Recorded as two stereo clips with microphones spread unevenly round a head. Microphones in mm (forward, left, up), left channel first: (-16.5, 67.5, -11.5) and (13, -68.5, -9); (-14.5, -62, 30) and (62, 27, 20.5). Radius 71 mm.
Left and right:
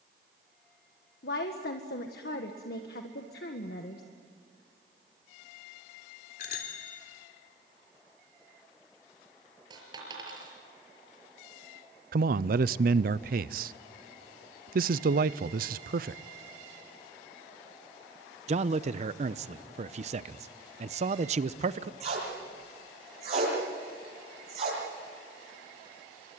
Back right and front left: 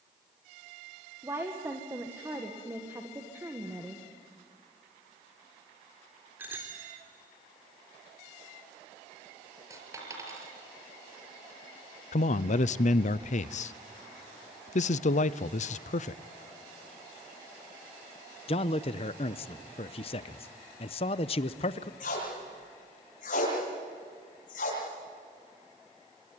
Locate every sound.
1.2 s a woman speaking: 125° left, 1.6 m
6.4 s a bicycle bell: 130° left, 3.5 m
9.7 s a dropped coin: 15° right, 5.5 m
12.1 s a man speaking: 105° right, 0.7 m
18.5 s a man speaking: 105° right, 0.7 m
22.0 s tape being pulled: 120° right, 8.5 m